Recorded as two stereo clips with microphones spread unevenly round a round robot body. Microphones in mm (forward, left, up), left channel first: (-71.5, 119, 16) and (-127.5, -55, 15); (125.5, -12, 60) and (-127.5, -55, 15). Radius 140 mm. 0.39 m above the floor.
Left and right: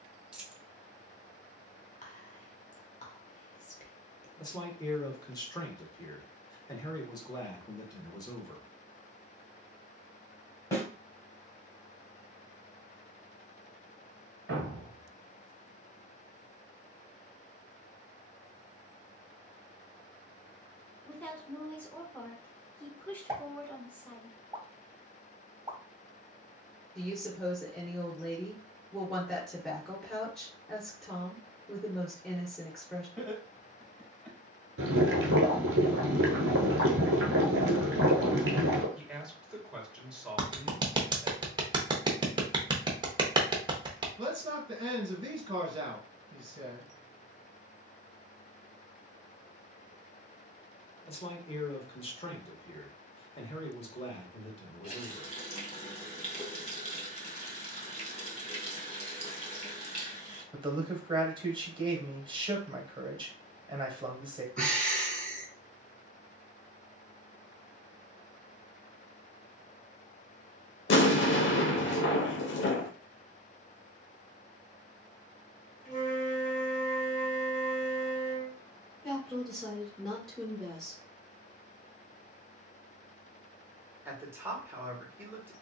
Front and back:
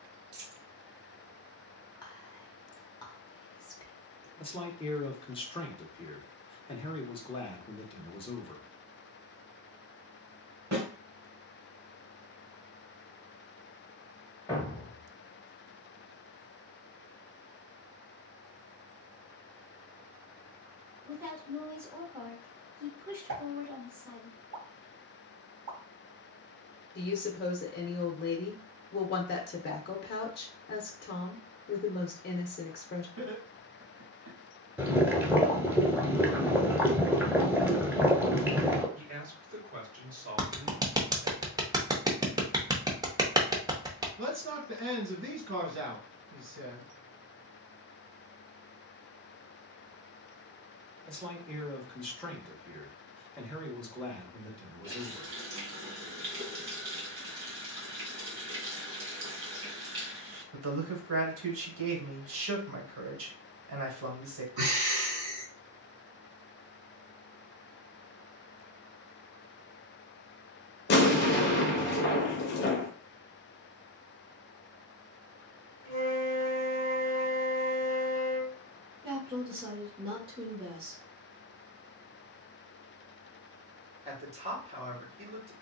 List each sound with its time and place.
0.3 s a dropped coin: 165° left, 1.8 m
2.0 s whispering: 90° left, 1.2 m
4.4 s a man speaking: 70° left, 0.9 m
10.7 s a snare drum: 145° left, 2.5 m
14.5 s a thud: 70° right, 1.2 m
21.1 s a woman speaking: 145° left, 1.2 m
23.3 s a pop: straight behind, 2.5 m
26.9 s a woman speaking: 15° right, 0.8 m
33.2 s laughter: 155° left, 2.5 m
34.8 s boiling: 85° right, 1.0 m
39.0 s a man speaking: 170° left, 1.9 m
40.4 s a clap: 140° right, 0.8 m
44.2 s a man speaking: 170° right, 2.5 m
51.0 s a man speaking: 110° left, 1.1 m
54.8 s a running tap: 125° left, 2 m
60.5 s a man speaking: 170° right, 1.7 m
64.6 s breathing: 155° left, 2.5 m
70.9 s an explosion: 65° left, 0.7 m
75.8 s a flute: 60° left, 1.7 m
79.0 s a woman speaking: 160° left, 1.6 m
84.0 s a man speaking: 175° right, 1.6 m